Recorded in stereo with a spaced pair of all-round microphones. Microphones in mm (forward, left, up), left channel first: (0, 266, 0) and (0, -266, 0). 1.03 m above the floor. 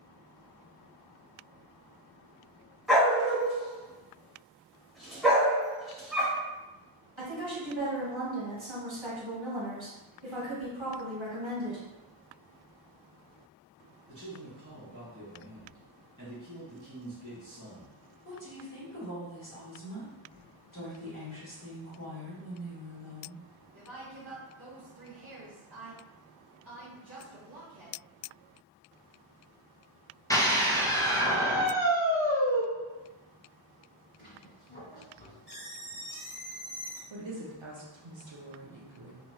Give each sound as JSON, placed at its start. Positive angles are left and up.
{"t": 2.9, "sound": "a dog barking", "side_deg": 0, "distance_m": 0.9}
{"t": 7.2, "sound": "a woman speaking", "side_deg": -65, "distance_m": 1.5}
{"t": 14.1, "sound": "a man speaking", "side_deg": -35, "distance_m": 1.7}
{"t": 18.2, "sound": "a woman speaking", "side_deg": 40, "distance_m": 1.4}
{"t": 23.7, "sound": "a woman speaking", "side_deg": -45, "distance_m": 1.7}
{"t": 30.3, "sound": "a scream", "side_deg": 5, "distance_m": 0.7}
{"t": 34.2, "sound": "a squeak", "side_deg": 20, "distance_m": 1.0}
{"t": 37.1, "sound": "a woman speaking", "side_deg": -60, "distance_m": 0.7}